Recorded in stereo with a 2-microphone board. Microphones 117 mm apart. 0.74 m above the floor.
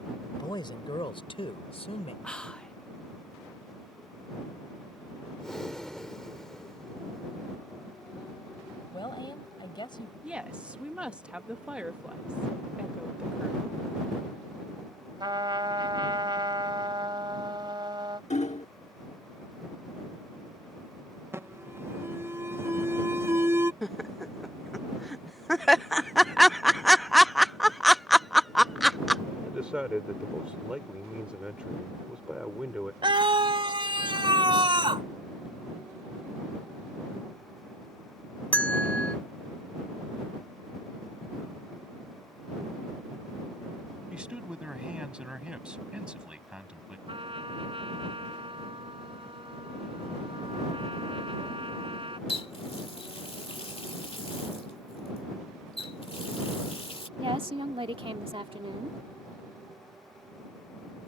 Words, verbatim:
Boys and girls, too, soon may... Ah. Well, Anne, I guess you... Yes, we must have the fireflies, echoed the colonel. I decided that the most likely means of entry was by a window at... He stood with her hands at her hips, pensively contemplating. Yes, a young lady came this afternoon.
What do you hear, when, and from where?
0.3 s a man speaking: 40° left (ahead or behind); by 2.1 s 60° left (ahead or behind)
2.2 s whispering: 10° left (ahead or behind)
5.4 s breathing: 5° left (ahead or behind)
8.9 s a woman speaking: 40° left (ahead or behind)
10.2 s a woman speaking: 10° right (ahead or behind)
15.2 s a trumpet: 40° right (ahead or behind)
18.3 s hammering: 85° left
21.3 s an alarm: 20° right (ahead or behind)
23.8 s laughter: centre (ahead or behind)
29.3 s a man speaking: 10° right (ahead or behind)
33.0 s a scream: 45° right (ahead or behind)
38.5 s a bell: 10° left (ahead or behind)
44.1 s a man speaking: 10° right (ahead or behind)
47.1 s a trumpet: 50° right (ahead or behind)
52.3 s a running tap: 55° left (ahead or behind)
57.2 s a woman speaking: 50° right (ahead or behind)